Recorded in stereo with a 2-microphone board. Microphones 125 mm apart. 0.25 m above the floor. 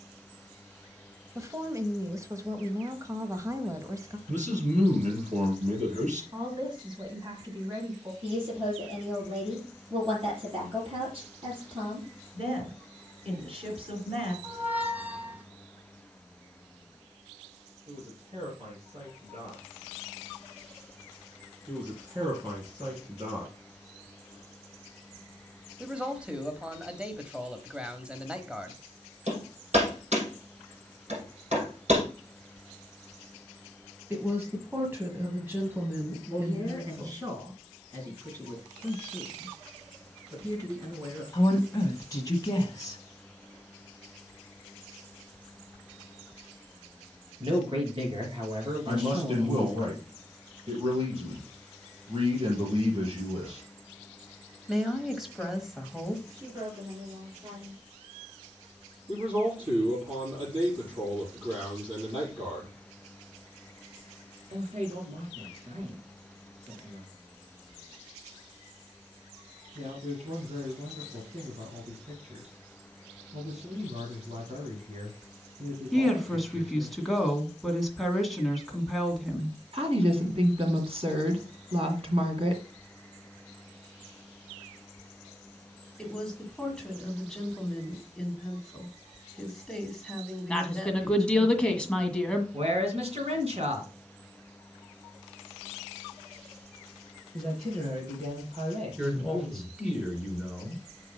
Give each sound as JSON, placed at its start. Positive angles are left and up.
{"t": 1.4, "sound": "a woman speaking", "side_deg": -25, "distance_m": 1.0}
{"t": 4.3, "sound": "a man speaking", "side_deg": -75, "distance_m": 4.0}
{"t": 6.3, "sound": "a woman speaking", "side_deg": -40, "distance_m": 2.0}
{"t": 8.2, "sound": "a woman speaking", "side_deg": -45, "distance_m": 6.0}
{"t": 12.3, "sound": "a woman speaking", "side_deg": -50, "distance_m": 3.0}
{"t": 14.4, "sound": "a squeak", "side_deg": -15, "distance_m": 0.9}
{"t": 17.9, "sound": "a man speaking", "side_deg": -60, "distance_m": 4.5}
{"t": 21.7, "sound": "a man speaking", "side_deg": -40, "distance_m": 3.0}
{"t": 25.8, "sound": "a man speaking", "side_deg": -10, "distance_m": 1.0}
{"t": 29.3, "sound": "hammering", "side_deg": -60, "distance_m": 6.0}
{"t": 34.1, "sound": "a woman speaking", "side_deg": -20, "distance_m": 1.5}
{"t": 36.3, "sound": "a man speaking", "side_deg": -30, "distance_m": 3.0}
{"t": 41.3, "sound": "a woman speaking", "side_deg": 30, "distance_m": 1.3}
{"t": 47.4, "sound": "a man speaking", "side_deg": -45, "distance_m": 5.0}
{"t": 48.9, "sound": "a man speaking", "side_deg": -45, "distance_m": 4.5}
{"t": 54.7, "sound": "a woman speaking", "side_deg": -5, "distance_m": 1.5}
{"t": 56.3, "sound": "a woman speaking", "side_deg": -30, "distance_m": 4.5}
{"t": 59.1, "sound": "a man speaking", "side_deg": -45, "distance_m": 6.0}
{"t": 64.5, "sound": "a man speaking", "side_deg": -65, "distance_m": 4.0}
{"t": 69.8, "sound": "a man speaking", "side_deg": -55, "distance_m": 2.5}
{"t": 75.9, "sound": "a woman speaking", "side_deg": 0, "distance_m": 2.0}
{"t": 79.7, "sound": "a woman speaking", "side_deg": -50, "distance_m": 2.5}
{"t": 86.0, "sound": "a woman speaking", "side_deg": 5, "distance_m": 2.5}
{"t": 90.5, "sound": "a woman speaking", "side_deg": 10, "distance_m": 1.7}
{"t": 92.5, "sound": "a man speaking", "side_deg": -55, "distance_m": 2.5}
{"t": 97.3, "sound": "a man speaking", "side_deg": -55, "distance_m": 5.0}
{"t": 99.0, "sound": "a man speaking", "side_deg": -10, "distance_m": 2.5}